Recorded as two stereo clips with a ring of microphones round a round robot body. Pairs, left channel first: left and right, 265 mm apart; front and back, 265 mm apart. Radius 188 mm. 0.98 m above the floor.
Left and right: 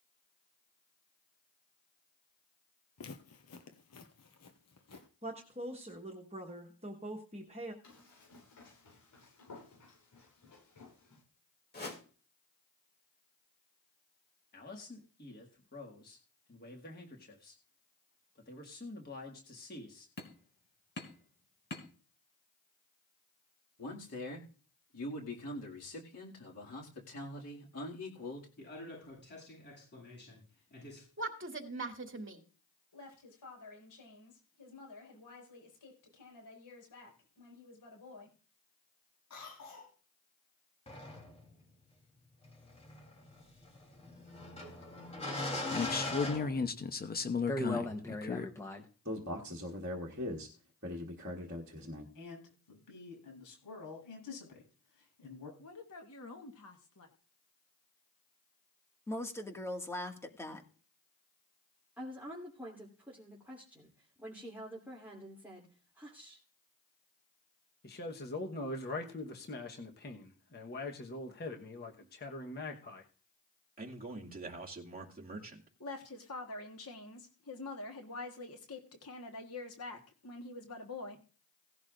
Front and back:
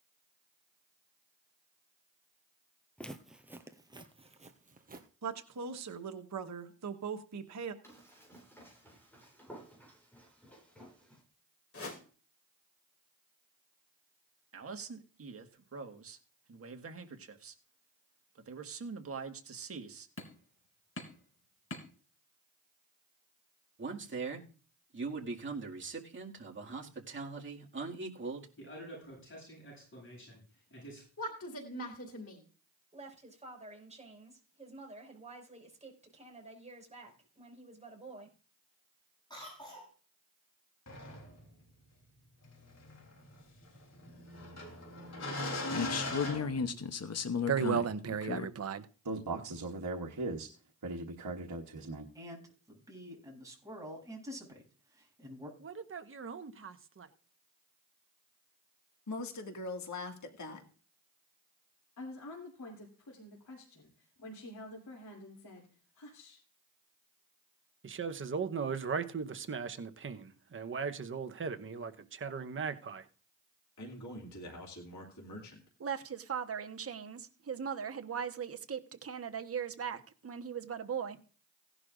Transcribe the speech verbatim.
Clutch closer, little brother, though both be pale. Alice and Edith rose and waved their handkerchiefs, but they were soon obliged to cease. Once there, you would become the recipient of a hospitality unequaled. He uttered a protesting exclamation, and his "What does it matter to me?" left his father in chains. His mother had wisely escaped to Canada years back, when he was but a boy. An extraordinary instance of a similar Very kind. Very well then, Perry, I replied. Those boxes over there were his, ready to be carted out to his men. And the bee and the squirrel anticipate. And work. What about your own past life? Most of the girls laughed at that. I was on the point of putting the question when she held up her hand and said, "Hush." He shoves his old nose right through the smash in the pane and wags his old head at me like a chattering magpie. I'm going to the house of Mark the merchant. Left his father in chains. His mother had wisely escaped to Canada years back, when he was but a boy.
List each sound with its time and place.
3.0 s footsteps: 85° left, 1.5 m; by 5.1 s 130° left, 2 m
5.2 s a woman speaking: 160° right, 1.2 m
7.8 s running footsteps: 80° left, 9.5 m; by 11.2 s 85° left, 11 m
11.7 s a whoosh: 35° left, 3 m
14.5 s a man speaking: 150° left, 1.6 m
20.2 s hammering: 40° left, 3 m
23.8 s a man speaking: 135° left, 2 m
28.6 s a man speaking: 40° left, 9 m
31.2 s a woman speaking: 50° right, 2.5 m
32.9 s a woman speaking: 115° left, 5.5 m
39.3 s a cough: 75° left, 10 m
40.9 s a sliding door: 25° left, 3.5 m
45.7 s a man speaking: 30° left, 1.0 m
47.5 s a man speaking: 170° left, 0.8 m
49.0 s a man speaking: 150° right, 1.0 m
52.1 s a man speaking: 100° left, 8.5 m
55.6 s a woman speaking: 140° left, 1.3 m
59.1 s a woman speaking: 10° left, 2 m
62.0 s a woman speaking: 5° right, 3 m
67.8 s a man speaking: 145° left, 1.0 m
73.8 s a man speaking: 35° right, 2.5 m
75.8 s a woman speaking: 145° left, 1.3 m